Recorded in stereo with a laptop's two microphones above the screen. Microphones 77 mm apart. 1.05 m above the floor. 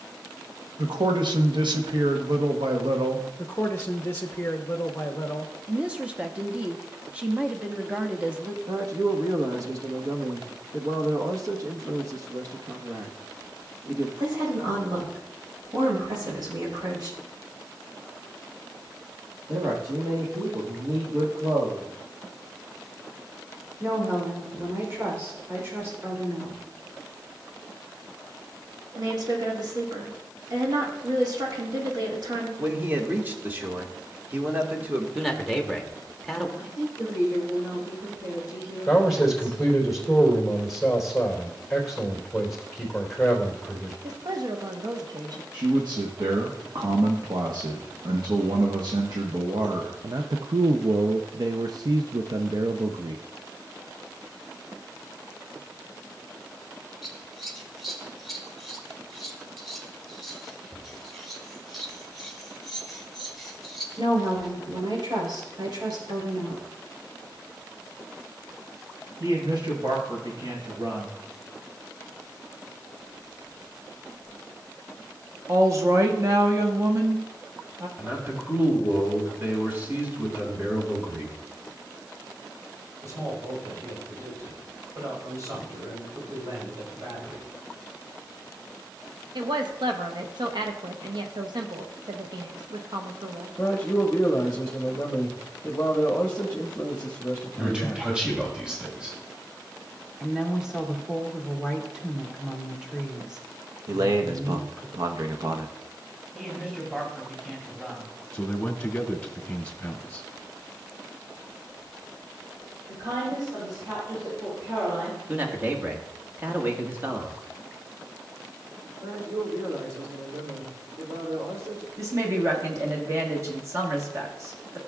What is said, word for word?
The courtesan disappeared little by little. The courtesan disappeared little by little. In this respect, indeed, she might have been regarded as little... Perhaps you'll realize, Mister Montgomery, that while there are such influences for us to counteract, we did... This had an odd look, more impressive as we approached. There are too many people who need good clothes. No, Helen, when I trust, I trust by the know. The man spoke of the sleeper. It had not really struck him vividly at the time. When he had reached the shore, he went up into a... Soon after daybreak, cattle... I think the reader will now be prepared to hear... Bowers has completed a storeroom on the south side. Excellent place to keep our traveling provisions. With pleasure upon both occasions. She would sit there, calm and placid, until one of us entered the water. And at the cruel blow, they were seized with unbearable grief. No, Helen, when I trust, I trust by the know. He and Mister Barker began to run. All's right now, young woman? And at the cruel woe, they were seized with unbearable grief. The small boat that he had predicted put out from Sumter and quickly landed at the battery. It was clever of it, so adequate and yet so simple, said the Phoenix, with calm approval. Perhaps you will realize, Mister Montgomery, that while there are such influences for us to... You're too touchy about these things. And then we saw the fold of a white tunic among the trees. He lay in his bunk, pondering upon it. He and Mister Barker began to run. So they went together to the king's palace. The kindness of his captors at Fort Caroline... Soon after daybreak, Tad awakened his fellow. Perhaps you'll realize, Mister Montgomery, that while there are such... This may be reckoned an advantage in some respects, but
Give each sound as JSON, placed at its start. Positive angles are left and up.
{"t": 0.8, "sound": "a man speaking", "side_deg": -75, "distance_m": 1.0}
{"t": 3.4, "sound": "a man speaking", "side_deg": 30, "distance_m": 0.7}
{"t": 5.7, "sound": "a woman speaking", "side_deg": -15, "distance_m": 0.9}
{"t": 8.7, "sound": "a man speaking", "side_deg": -50, "distance_m": 1.2}
{"t": 14.2, "sound": "a woman speaking", "side_deg": -75, "distance_m": 5.0}
{"t": 19.5, "sound": "a man speaking", "side_deg": -75, "distance_m": 1.6}
{"t": 23.8, "sound": "a woman speaking", "side_deg": -30, "distance_m": 3.0}
{"t": 28.9, "sound": "a woman speaking", "side_deg": -65, "distance_m": 2.0}
{"t": 32.6, "sound": "a man speaking", "side_deg": -25, "distance_m": 1.6}
{"t": 35.1, "sound": "a man speaking", "side_deg": 0, "distance_m": 0.9}
{"t": 36.6, "sound": "a woman speaking", "side_deg": -45, "distance_m": 3.0}
{"t": 38.9, "sound": "a man speaking", "side_deg": -5, "distance_m": 3.5}
{"t": 44.0, "sound": "a woman speaking", "side_deg": -55, "distance_m": 0.9}
{"t": 45.5, "sound": "a man speaking", "side_deg": -60, "distance_m": 1.1}
{"t": 50.0, "sound": "a man speaking", "side_deg": -55, "distance_m": 0.5}
{"t": 57.0, "sound": "scissors", "side_deg": 0, "distance_m": 1.9}
{"t": 64.0, "sound": "a woman speaking", "side_deg": -80, "distance_m": 4.0}
{"t": 69.2, "sound": "a man speaking", "side_deg": -90, "distance_m": 5.0}
{"t": 75.5, "sound": "a woman speaking", "side_deg": -45, "distance_m": 1.1}
{"t": 78.0, "sound": "a man speaking", "side_deg": -30, "distance_m": 4.0}
{"t": 83.0, "sound": "a man speaking", "side_deg": -50, "distance_m": 4.0}
{"t": 89.3, "sound": "a woman speaking", "side_deg": -70, "distance_m": 0.9}
{"t": 93.6, "sound": "a man speaking", "side_deg": 25, "distance_m": 1.1}
{"t": 97.6, "sound": "a man speaking", "side_deg": -10, "distance_m": 1.6}
{"t": 100.2, "sound": "a woman speaking", "side_deg": -10, "distance_m": 2.5}
{"t": 103.9, "sound": "a man speaking", "side_deg": -50, "distance_m": 1.0}
{"t": 106.3, "sound": "a man speaking", "side_deg": -15, "distance_m": 3.5}
{"t": 108.3, "sound": "a man speaking", "side_deg": 15, "distance_m": 2.5}
{"t": 112.9, "sound": "a woman speaking", "side_deg": -55, "distance_m": 3.5}
{"t": 115.3, "sound": "a man speaking", "side_deg": -25, "distance_m": 1.6}
{"t": 119.0, "sound": "a man speaking", "side_deg": -45, "distance_m": 2.5}
{"t": 122.0, "sound": "a woman speaking", "side_deg": -40, "distance_m": 1.3}